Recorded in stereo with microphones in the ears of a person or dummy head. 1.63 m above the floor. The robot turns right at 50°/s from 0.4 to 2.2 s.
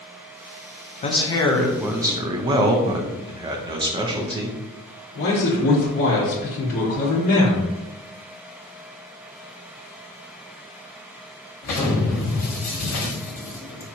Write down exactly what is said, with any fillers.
As hair, it was very well, but had no specialty. Why is it worthwhile speaking to a clever man?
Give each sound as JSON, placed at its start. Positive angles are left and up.
{"t": 1.0, "sound": "a man speaking", "azimuth_deg": 145, "distance_m": 0.5}
{"t": 5.2, "sound": "a man speaking", "side_deg": 60, "distance_m": 0.9}
{"t": 11.6, "sound": "an explosion", "side_deg": 45, "distance_m": 0.9}